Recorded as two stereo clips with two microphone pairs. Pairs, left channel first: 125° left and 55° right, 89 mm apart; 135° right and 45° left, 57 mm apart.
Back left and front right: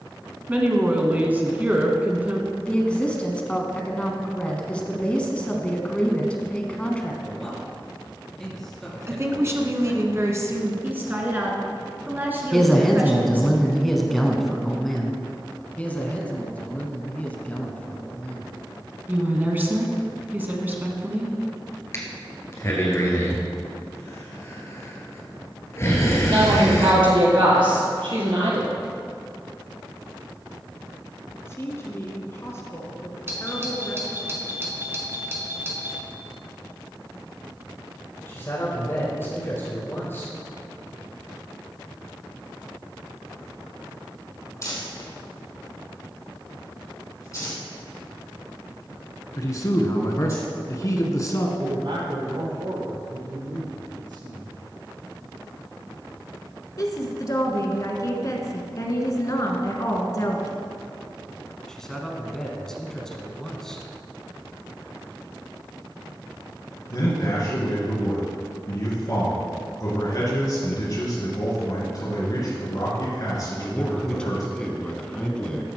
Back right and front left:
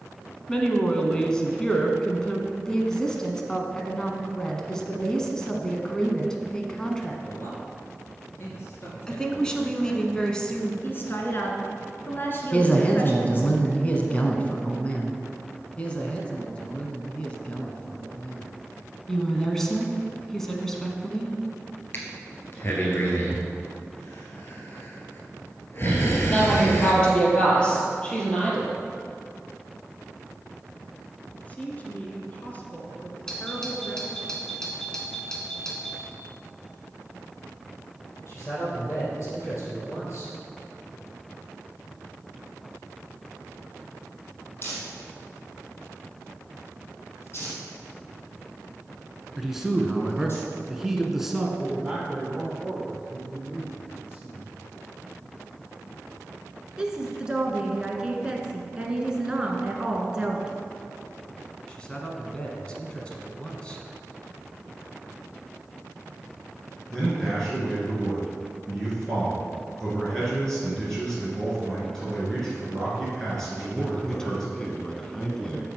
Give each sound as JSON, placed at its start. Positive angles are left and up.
{"t": 0.5, "sound": "a woman speaking", "azimuth_deg": -85, "distance_m": 1.0}
{"t": 2.6, "sound": "a woman speaking", "azimuth_deg": 170, "distance_m": 1.0}
{"t": 7.2, "sound": "a man speaking", "azimuth_deg": -150, "distance_m": 2.5}
{"t": 9.1, "sound": "a woman speaking", "azimuth_deg": -70, "distance_m": 1.1}
{"t": 10.8, "sound": "a woman speaking", "azimuth_deg": -110, "distance_m": 1.9}
{"t": 12.5, "sound": "a man speaking", "azimuth_deg": -150, "distance_m": 1.1}
{"t": 15.8, "sound": "a man speaking", "azimuth_deg": 180, "distance_m": 1.5}
{"t": 19.1, "sound": "a woman speaking", "azimuth_deg": -70, "distance_m": 1.2}
{"t": 21.9, "sound": "breathing", "azimuth_deg": 180, "distance_m": 1.9}
{"t": 26.3, "sound": "a woman speaking", "azimuth_deg": -65, "distance_m": 3.0}
{"t": 31.3, "sound": "a woman speaking", "azimuth_deg": 170, "distance_m": 1.8}
{"t": 33.3, "sound": "a doorbell", "azimuth_deg": -70, "distance_m": 1.7}
{"t": 38.3, "sound": "a man speaking", "azimuth_deg": -175, "distance_m": 3.5}
{"t": 44.6, "sound": "crumpling", "azimuth_deg": 180, "distance_m": 2.5}
{"t": 49.4, "sound": "a man speaking", "azimuth_deg": 125, "distance_m": 1.3}
{"t": 51.6, "sound": "a man speaking", "azimuth_deg": -30, "distance_m": 3.5}
{"t": 56.8, "sound": "a woman speaking", "azimuth_deg": 115, "distance_m": 1.4}
{"t": 61.7, "sound": "a man speaking", "azimuth_deg": -165, "distance_m": 1.3}
{"t": 66.9, "sound": "a man speaking", "azimuth_deg": 145, "distance_m": 2.5}
{"t": 73.5, "sound": "a man speaking", "azimuth_deg": 175, "distance_m": 1.2}